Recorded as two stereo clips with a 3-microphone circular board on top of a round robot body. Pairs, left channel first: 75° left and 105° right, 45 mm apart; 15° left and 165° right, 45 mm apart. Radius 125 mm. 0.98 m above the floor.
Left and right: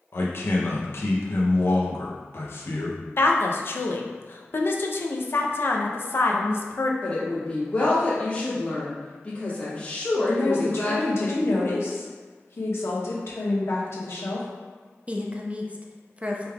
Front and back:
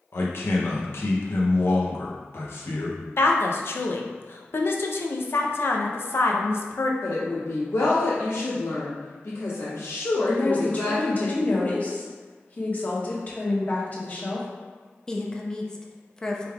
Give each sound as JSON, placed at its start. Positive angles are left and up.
{"t": 0.1, "sound": "a man speaking", "azimuth_deg": 45, "distance_m": 0.7}
{"t": 3.2, "sound": "a woman speaking", "azimuth_deg": 45, "distance_m": 0.7}
{"t": 7.0, "sound": "a woman speaking", "azimuth_deg": 15, "distance_m": 1.7}
{"t": 10.3, "sound": "a woman speaking", "azimuth_deg": 65, "distance_m": 1.4}
{"t": 15.1, "sound": "a woman speaking", "azimuth_deg": -55, "distance_m": 0.7}